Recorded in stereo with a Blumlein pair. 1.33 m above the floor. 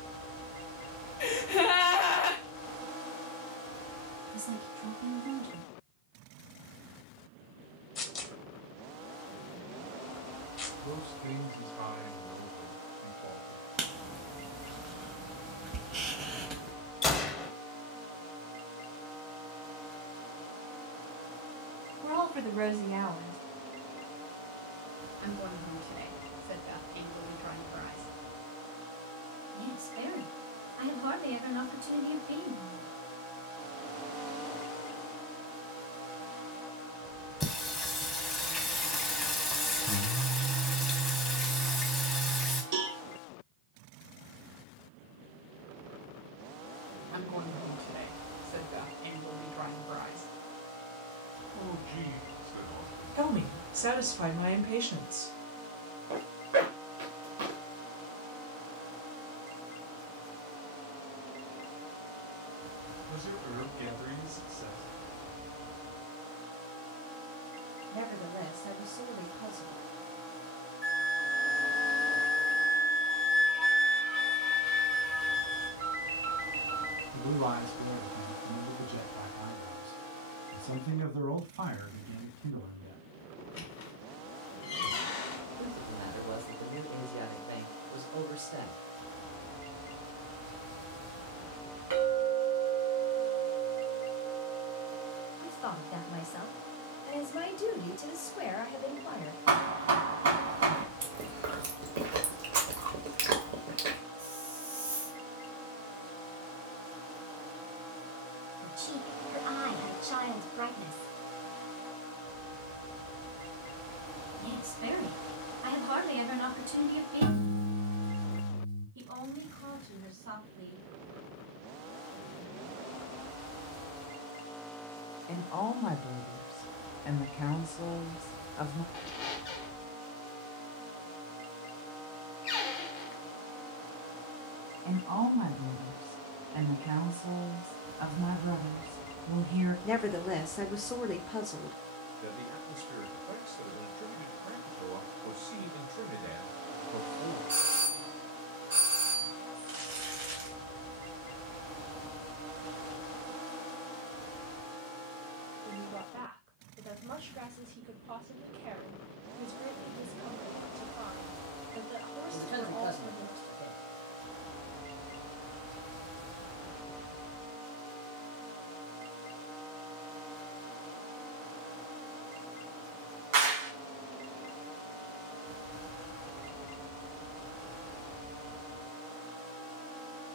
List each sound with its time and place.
1.2 s a gasp: 45° left, 0.7 m
4.3 s a woman speaking: 65° right, 1.4 m
8.0 s tearing paper: 25° left, 0.7 m
10.8 s a man speaking: 60° right, 0.9 m
13.8 s writing: 25° right, 0.7 m
17.0 s a gunshot: 15° left, 0.7 m
22.0 s a woman speaking: 50° right, 1.0 m
25.2 s a woman speaking: 65° right, 1.0 m
29.5 s a woman speaking: 65° right, 1.0 m
37.4 s singing: 10° left, 0.7 m
42.7 s a cowbell: 50° right, 1.0 m
47.1 s a woman speaking: 65° right, 0.9 m
51.5 s a man speaking: 60° right, 1.2 m
53.1 s a woman speaking: 65° right, 0.9 m
56.1 s a zipper: 65° right, 0.9 m
63.1 s a man speaking: 70° right, 1.5 m
67.9 s a woman speaking: 65° right, 0.9 m
70.8 s a flute: 10° right, 0.7 m
75.8 s a ringtone: 50° right, 0.8 m
77.1 s a man speaking: 65° right, 1.2 m
83.4 s a squeak: 55° left, 0.8 m
85.6 s a man speaking: 70° right, 0.8 m
91.9 s a clink: 65° right, 1.3 m
95.4 s a woman speaking: 45° left, 0.8 m
99.5 s hammering: 65° right, 1.2 m
101.0 s chewing: 60° right, 0.8 m
104.2 s a hiss: 70° right, 1.3 m
108.6 s a woman speaking: 55° right, 0.9 m
114.4 s a woman speaking: 70° right, 1.3 m
117.2 s a piano: 65° right, 1.1 m
119.0 s a woman speaking: 70° right, 1.4 m
125.3 s a woman speaking: 30° left, 0.6 m
128.9 s a squeak: 45° left, 0.7 m
134.8 s a woman speaking: 70° right, 1.5 m
139.8 s a woman speaking: 15° left, 0.5 m
142.2 s a man speaking: 55° right, 0.8 m
147.5 s a doorbell: 70° right, 1.6 m
149.6 s crumpling: 55° right, 0.9 m
155.7 s a woman speaking: 50° right, 0.8 m
162.3 s a man speaking: 70° right, 1.1 m
173.3 s a clap: 50° right, 1.0 m